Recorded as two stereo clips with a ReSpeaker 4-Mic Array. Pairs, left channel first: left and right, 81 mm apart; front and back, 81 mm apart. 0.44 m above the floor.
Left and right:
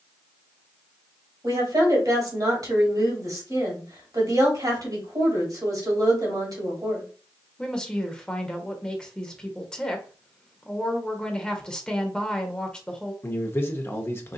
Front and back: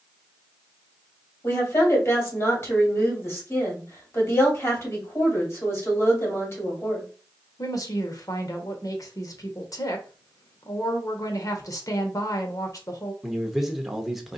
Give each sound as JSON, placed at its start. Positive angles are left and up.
{"t": 1.4, "sound": "a woman speaking", "azimuth_deg": -55, "distance_m": 2.5}
{"t": 7.6, "sound": "a woman speaking", "azimuth_deg": 15, "distance_m": 1.1}
{"t": 13.2, "sound": "a man speaking", "azimuth_deg": 95, "distance_m": 0.8}